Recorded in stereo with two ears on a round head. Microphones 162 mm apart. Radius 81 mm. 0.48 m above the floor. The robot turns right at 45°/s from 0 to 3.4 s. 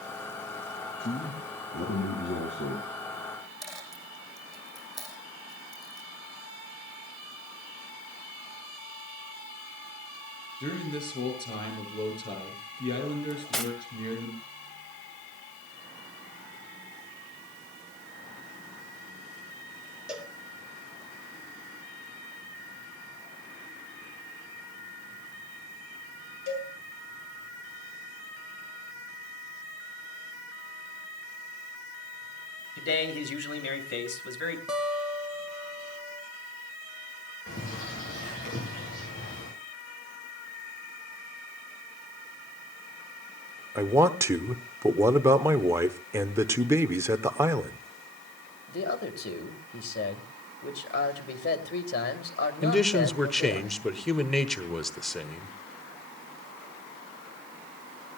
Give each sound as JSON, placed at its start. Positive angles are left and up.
{"t": 1.0, "sound": "a man speaking", "azimuth_deg": 35, "distance_m": 4.0}
{"t": 3.6, "sound": "a dropped coin", "side_deg": 0, "distance_m": 6.0}
{"t": 10.6, "sound": "a man speaking", "side_deg": 25, "distance_m": 7.5}
{"t": 13.3, "sound": "cutlery clinking", "side_deg": 0, "distance_m": 1.6}
{"t": 20.1, "sound": "a cowbell", "side_deg": -5, "distance_m": 2.0}
{"t": 26.5, "sound": "a cowbell", "side_deg": 65, "distance_m": 7.5}
{"t": 32.8, "sound": "a man speaking", "side_deg": 70, "distance_m": 3.0}
{"t": 34.7, "sound": "a guitar", "side_deg": -5, "distance_m": 2.0}
{"t": 37.5, "sound": "a bird", "side_deg": 50, "distance_m": 9.5}
{"t": 43.8, "sound": "a man speaking", "side_deg": -15, "distance_m": 0.9}
{"t": 48.7, "sound": "a man speaking", "side_deg": 60, "distance_m": 2.5}
{"t": 52.6, "sound": "a man speaking", "side_deg": 0, "distance_m": 1.2}